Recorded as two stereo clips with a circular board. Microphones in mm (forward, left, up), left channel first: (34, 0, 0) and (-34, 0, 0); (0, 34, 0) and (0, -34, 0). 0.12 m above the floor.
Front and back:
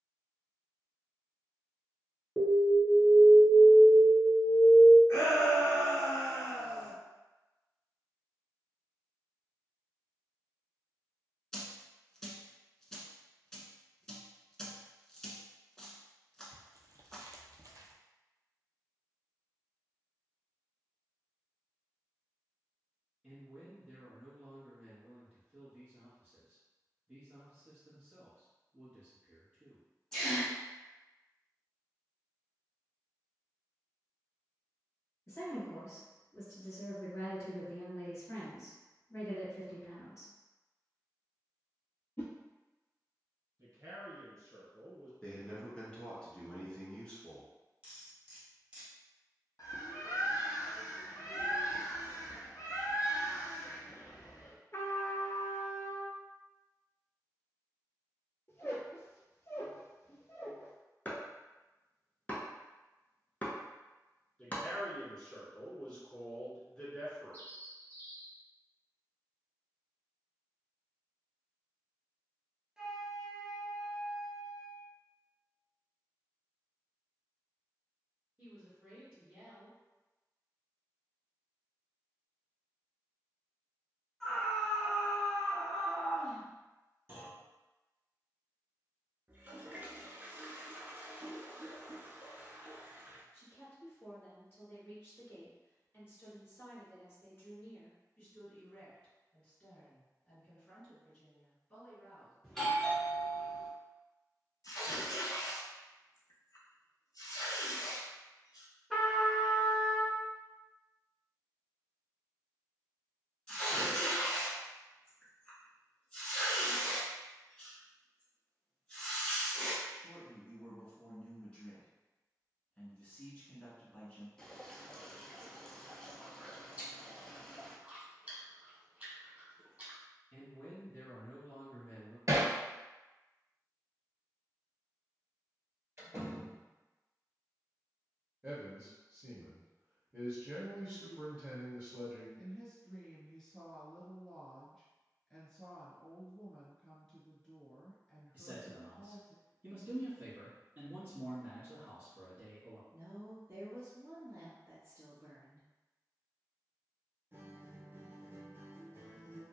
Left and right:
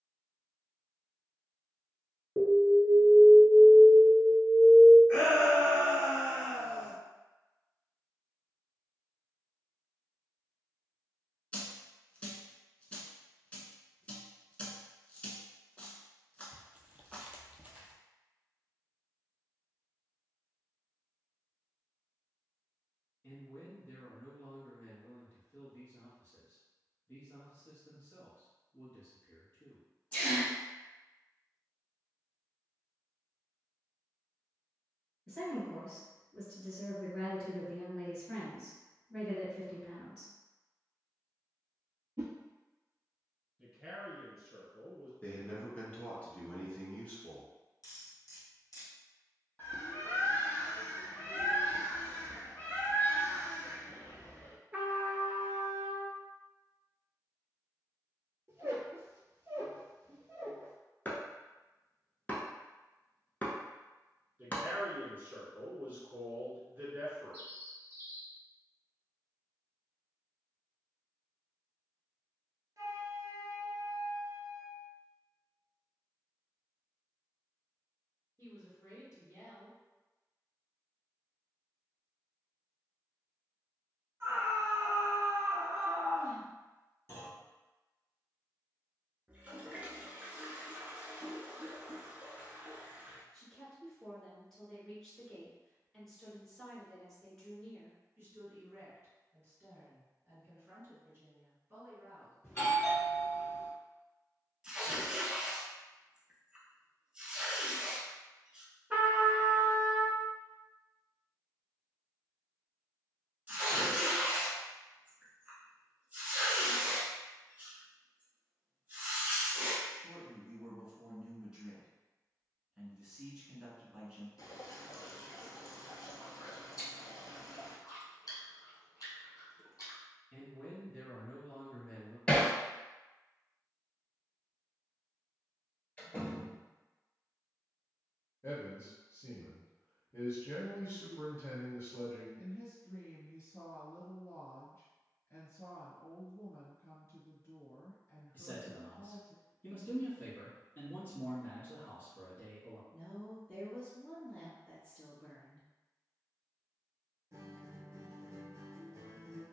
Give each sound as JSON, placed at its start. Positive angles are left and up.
{"t": 2.4, "sound": "an alarm", "azimuth_deg": -130, "distance_m": 1.3}
{"t": 5.1, "sound": "a shout", "azimuth_deg": 30, "distance_m": 1.5}
{"t": 11.5, "sound": "a dropped coin", "azimuth_deg": 70, "distance_m": 0.6}
{"t": 16.5, "sound": "tearing paper", "azimuth_deg": -155, "distance_m": 0.6}
{"t": 23.2, "sound": "a man speaking", "azimuth_deg": 135, "distance_m": 1.2}
{"t": 30.1, "sound": "a gasp", "azimuth_deg": 65, "distance_m": 1.3}
{"t": 35.3, "sound": "a woman speaking", "azimuth_deg": 10, "distance_m": 1.8}
{"t": 42.2, "sound": "a whoosh", "azimuth_deg": -45, "distance_m": 0.7}
{"t": 43.6, "sound": "a man speaking", "azimuth_deg": -175, "distance_m": 1.8}
{"t": 45.2, "sound": "a man speaking", "azimuth_deg": 55, "distance_m": 1.2}
{"t": 47.8, "sound": "cutlery clinking", "azimuth_deg": 110, "distance_m": 1.5}
{"t": 49.6, "sound": "a bird", "azimuth_deg": 30, "distance_m": 0.8}
{"t": 54.7, "sound": "a trumpet", "azimuth_deg": -30, "distance_m": 0.6}
{"t": 58.5, "sound": "a squeak", "azimuth_deg": -50, "distance_m": 0.8}
{"t": 61.0, "sound": "chopping", "azimuth_deg": 50, "distance_m": 0.6}
{"t": 64.4, "sound": "a man speaking", "azimuth_deg": -60, "distance_m": 1.3}
{"t": 67.3, "sound": "a bird", "azimuth_deg": -35, "distance_m": 1.9}
{"t": 72.8, "sound": "a flute", "azimuth_deg": -95, "distance_m": 0.6}
{"t": 78.4, "sound": "a woman speaking", "azimuth_deg": 120, "distance_m": 1.6}
{"t": 84.2, "sound": "a scream", "azimuth_deg": -75, "distance_m": 1.2}
{"t": 87.1, "sound": "a clunk", "azimuth_deg": 135, "distance_m": 1.9}
{"t": 89.3, "sound": "a toilet flushing", "azimuth_deg": -140, "distance_m": 0.6}
{"t": 93.3, "sound": "a woman speaking", "azimuth_deg": 10, "distance_m": 1.4}
{"t": 98.2, "sound": "a woman speaking", "azimuth_deg": -75, "distance_m": 1.8}
{"t": 102.4, "sound": "a doorbell", "azimuth_deg": 85, "distance_m": 1.6}
{"t": 104.6, "sound": "tearing paper", "azimuth_deg": -10, "distance_m": 0.7}
{"t": 108.9, "sound": "a trumpet", "azimuth_deg": -75, "distance_m": 1.1}
{"t": 113.5, "sound": "tearing paper", "azimuth_deg": -60, "distance_m": 1.1}
{"t": 119.9, "sound": "a man speaking", "azimuth_deg": -30, "distance_m": 1.1}
{"t": 124.4, "sound": "dripping", "azimuth_deg": 80, "distance_m": 0.6}
{"t": 126.8, "sound": "chewing", "azimuth_deg": 115, "distance_m": 1.7}
{"t": 130.3, "sound": "a man speaking", "azimuth_deg": 20, "distance_m": 2.0}
{"t": 132.3, "sound": "hammering", "azimuth_deg": 160, "distance_m": 0.6}
{"t": 136.0, "sound": "a door slam", "azimuth_deg": 150, "distance_m": 1.7}
{"t": 138.4, "sound": "a man speaking", "azimuth_deg": 115, "distance_m": 1.5}
{"t": 142.4, "sound": "a woman speaking", "azimuth_deg": 80, "distance_m": 1.4}
{"t": 148.3, "sound": "a man speaking", "azimuth_deg": 130, "distance_m": 1.4}
{"t": 152.9, "sound": "a woman speaking", "azimuth_deg": 160, "distance_m": 1.4}
{"t": 157.3, "sound": "a guitar", "azimuth_deg": -130, "distance_m": 0.8}